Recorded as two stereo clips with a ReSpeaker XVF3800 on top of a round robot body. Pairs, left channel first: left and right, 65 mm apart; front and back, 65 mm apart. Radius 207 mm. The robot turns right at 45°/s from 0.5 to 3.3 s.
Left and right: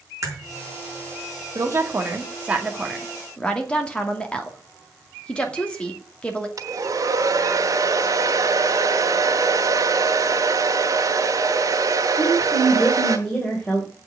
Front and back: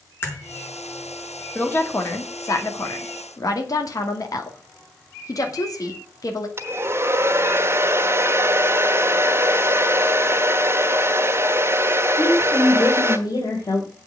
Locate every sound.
0.2 s a crack: 55° right, 4.5 m; by 2.2 s 20° left, 4.5 m
1.6 s a woman speaking: 65° right, 2.5 m; by 6.5 s 15° left, 2.5 m
6.6 s a hair dryer: 130° right, 1.1 m
12.2 s a woman speaking: 15° left, 3.5 m